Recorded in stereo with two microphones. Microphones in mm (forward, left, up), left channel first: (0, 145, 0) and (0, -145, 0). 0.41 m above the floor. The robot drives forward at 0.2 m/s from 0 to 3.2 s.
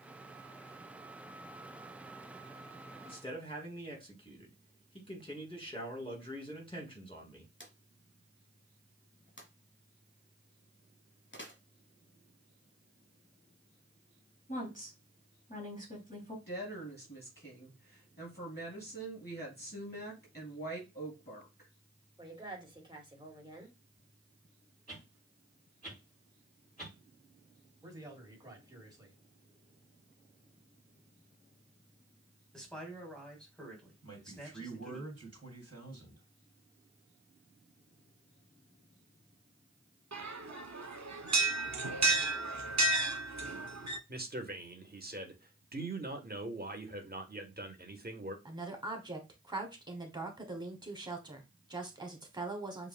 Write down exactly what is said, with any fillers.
Instead of having me executed, he continued to shower luxuries and attentions on me. Once, running swiftly for dead earnest, Miss King, and for medicine we had sumac and white oak bark. Were you glad to see Cassie home again? Where's the elder? He cried furiously. The spider arrives hurriedly. Might be three words or twenty thousand. Mister Vane, he said, do you not know why you have not yet done anything worth... Another object crouched in the dark of the lean-to shelter, just as its fellow was on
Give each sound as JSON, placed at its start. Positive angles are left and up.
{"t": 3.0, "sound": "a man speaking", "side_deg": 20, "distance_m": 1.5}
{"t": 7.6, "sound": "a drawer", "side_deg": 40, "distance_m": 1.1}
{"t": 14.5, "sound": "a woman speaking", "side_deg": 30, "distance_m": 3.0}
{"t": 16.5, "sound": "a woman speaking", "side_deg": 35, "distance_m": 3.0}
{"t": 22.2, "sound": "a woman speaking", "side_deg": -15, "distance_m": 1.8}
{"t": 24.9, "sound": "a whoosh", "side_deg": 30, "distance_m": 4.5}
{"t": 27.8, "sound": "a man speaking", "side_deg": -15, "distance_m": 2.5}
{"t": 32.5, "sound": "a man speaking", "side_deg": 5, "distance_m": 2.5}
{"t": 34.0, "sound": "a man speaking", "side_deg": -60, "distance_m": 2.5}
{"t": 40.1, "sound": "a bell", "side_deg": -75, "distance_m": 0.7}
{"t": 44.1, "sound": "a man speaking", "side_deg": -35, "distance_m": 1.0}
{"t": 48.5, "sound": "a woman speaking", "side_deg": -15, "distance_m": 1.1}